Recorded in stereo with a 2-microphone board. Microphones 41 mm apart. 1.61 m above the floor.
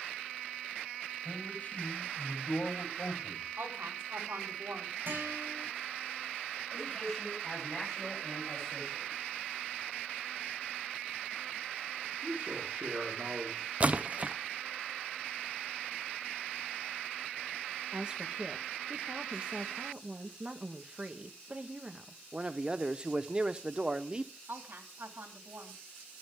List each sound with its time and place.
1.2 s a man speaking: 45° left (ahead or behind), 7.5 m
3.6 s a woman speaking: 75° right (ahead or behind), 8.5 m
5.1 s a guitar: 55° right (ahead or behind), 8.5 m
6.7 s a man speaking: centre (ahead or behind), 8 m
12.2 s a man speaking: 45° right (ahead or behind), 5 m
13.8 s a splash: 35° right (ahead or behind), 0.6 m
17.9 s a woman speaking: 25° right (ahead or behind), 1.3 m
22.3 s a man speaking: 25° right (ahead or behind), 0.9 m
24.5 s a woman speaking: 75° right (ahead or behind), 3 m